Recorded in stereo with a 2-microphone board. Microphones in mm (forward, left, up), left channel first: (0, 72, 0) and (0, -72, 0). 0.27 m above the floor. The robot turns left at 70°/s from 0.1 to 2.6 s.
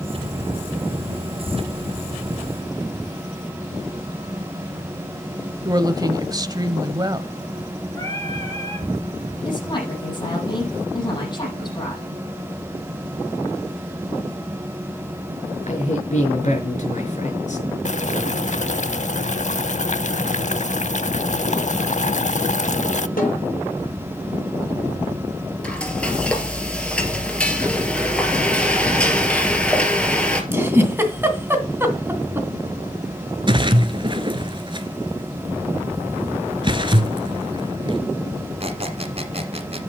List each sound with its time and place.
5.7 s a woman speaking: 30° right (ahead or behind), 1.0 m
7.9 s singing: 25° left (ahead or behind), 4.5 m
9.4 s a woman speaking: 30° left (ahead or behind), 7 m
15.6 s a man speaking: 55° left (ahead or behind), 5 m
17.9 s boiling: 55° left (ahead or behind), 0.6 m
23.2 s a snare drum: 80° left, 8.5 m
25.6 s frying: 10° left (ahead or behind), 2.5 m
30.5 s a giggle: 15° right (ahead or behind), 2.5 m
33.5 s a splash: 35° right (ahead or behind), 1.0 m
38.6 s a squeak: 45° right (ahead or behind), 1.5 m